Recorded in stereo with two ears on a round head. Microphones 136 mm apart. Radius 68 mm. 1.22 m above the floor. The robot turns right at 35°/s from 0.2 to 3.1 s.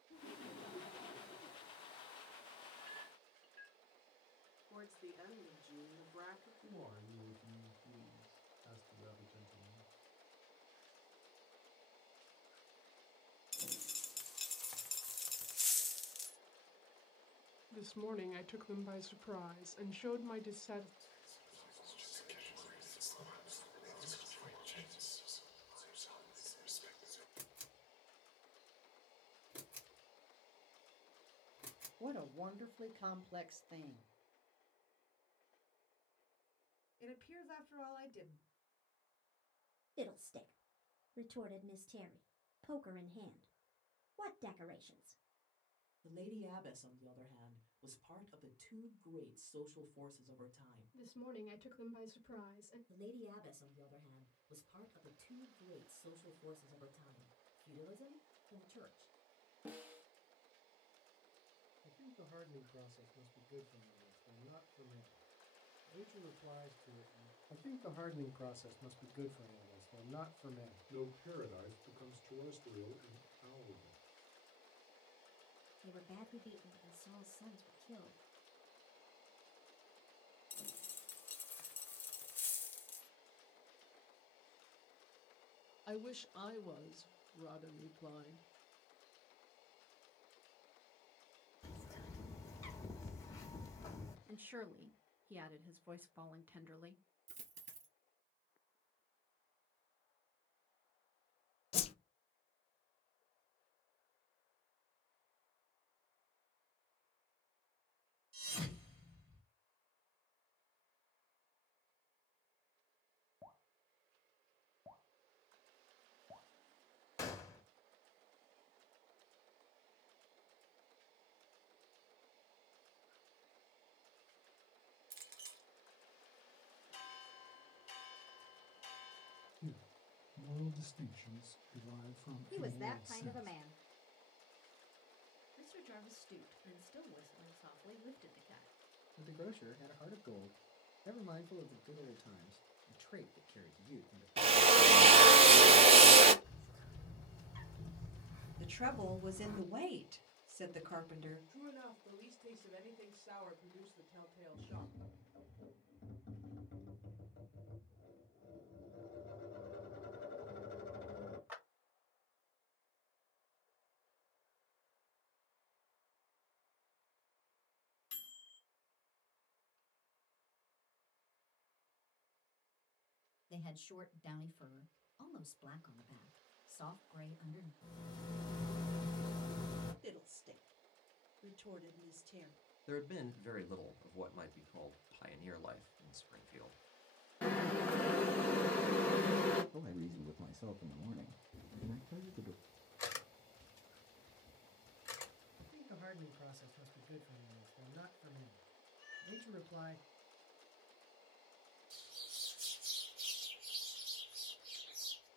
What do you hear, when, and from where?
0.1 s laughter: 105° left, 1.8 m; by 1.7 s 155° left, 1.8 m
2.6 s a clink: 25° right (ahead or behind), 1.1 m; by 3.8 s 40° right (ahead or behind), 1.1 m
4.7 s a woman speaking: 20° right (ahead or behind), 1.9 m
6.6 s a man speaking: 40° right (ahead or behind), 1.9 m
13.5 s a dropped coin: centre (ahead or behind), 0.6 m
17.7 s a woman speaking: 5° left (ahead or behind), 0.6 m
21.0 s whispering: 50° left (ahead or behind), 1.4 m
27.4 s a camera shutter: 10° right (ahead or behind), 2 m
32.0 s a woman speaking: 35° right (ahead or behind), 0.7 m
37.0 s a woman speaking: 55° left (ahead or behind), 1.0 m
40.0 s a woman speaking: 30° right (ahead or behind), 0.7 m
46.0 s a woman speaking: 55° right (ahead or behind), 1.4 m
50.9 s a woman speaking: 45° left (ahead or behind), 1.4 m
52.9 s a woman speaking: 70° right (ahead or behind), 1.9 m
59.6 s a snare drum: 10° right (ahead or behind), 0.9 m
61.8 s a man speaking: 65° right (ahead or behind), 1.4 m
67.5 s a man speaking: 15° left (ahead or behind), 1.0 m
70.9 s a man speaking: 45° right (ahead or behind), 1.6 m
75.8 s a woman speaking: 5° left (ahead or behind), 1.1 m
80.5 s a dropped coin: 15° left (ahead or behind), 0.6 m
85.9 s a woman speaking: 5° left (ahead or behind), 0.8 m
91.6 s a bird: 20° left (ahead or behind), 0.9 m
94.3 s a woman speaking: 10° right (ahead or behind), 0.7 m
97.3 s a dropped coin: 50° right (ahead or behind), 1.8 m
101.7 s a whoosh: 40° left (ahead or behind), 0.5 m
108.3 s a thud: 35° right (ahead or behind), 2 m
113.4 s dripping: 15° right (ahead or behind), 0.7 m
117.2 s a gunshot: 20° left (ahead or behind), 0.8 m
125.1 s a clink: 65° right (ahead or behind), 0.8 m
126.9 s a bell: 45° left (ahead or behind), 1.4 m
129.6 s a man speaking: 30° left (ahead or behind), 0.9 m
132.5 s a woman speaking: 10° left (ahead or behind), 0.6 m
135.6 s a woman speaking: 65° left (ahead or behind), 1.2 m
139.2 s a man speaking: 30° left (ahead or behind), 1.0 m
144.4 s a drill: 40° right (ahead or behind), 0.5 m
146.4 s a bird: 20° right (ahead or behind), 2.5 m
148.6 s a woman speaking: 45° right (ahead or behind), 1.5 m
151.5 s a woman speaking: 60° right (ahead or behind), 1.6 m
154.5 s tapping: 65° left (ahead or behind), 1.3 m
161.5 s a clap: 10° right (ahead or behind), 2.0 m
168.1 s a microwave: 55° left (ahead or behind), 1.6 m
173.5 s a woman speaking: 35° left (ahead or behind), 1.2 m
177.8 s a rattle: 30° left (ahead or behind), 1.4 m
180.0 s a woman speaking: 40° right (ahead or behind), 1.2 m
182.9 s a man speaking: 55° left (ahead or behind), 0.9 m
187.4 s boiling: 10° left (ahead or behind), 1.1 m
189.7 s a man speaking: 25° right (ahead or behind), 0.6 m
191.5 s a camera shutter: 20° left (ahead or behind), 1.1 m
195.6 s a man speaking: 80° right, 0.8 m
199.0 s a cat meowing: 30° left (ahead or behind), 0.7 m
201.9 s a bird: 35° right (ahead or behind), 2 m